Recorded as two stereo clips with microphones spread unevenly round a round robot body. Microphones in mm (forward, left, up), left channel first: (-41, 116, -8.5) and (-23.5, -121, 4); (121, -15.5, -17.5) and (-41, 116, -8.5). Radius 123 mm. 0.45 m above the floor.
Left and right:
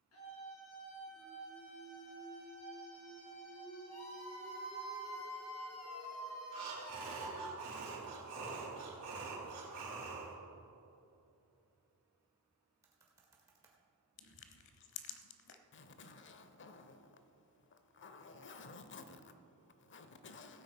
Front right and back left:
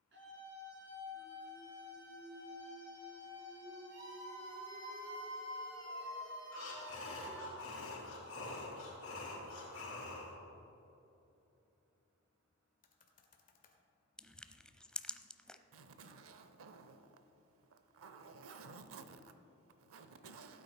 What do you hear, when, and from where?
0.1 s a scream: 115° left, 4.5 m
6.5 s breathing: 65° right, 4 m
12.8 s typing on a keyboard: 10° right, 1.7 m
14.2 s crushing: 50° left, 0.8 m
15.7 s a zipper: 130° left, 0.7 m